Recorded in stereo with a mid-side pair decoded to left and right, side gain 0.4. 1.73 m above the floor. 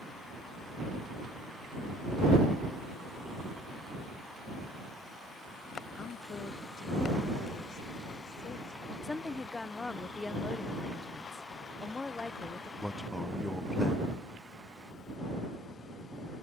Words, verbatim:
Something had gone wrong with the unloading arrangements, or more likely with the... What are your plans?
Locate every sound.
6.0 s a woman speaking: 50° left; by 10.0 s 60° left
9.0 s a woman speaking: 30° left
12.8 s a man speaking: 10° left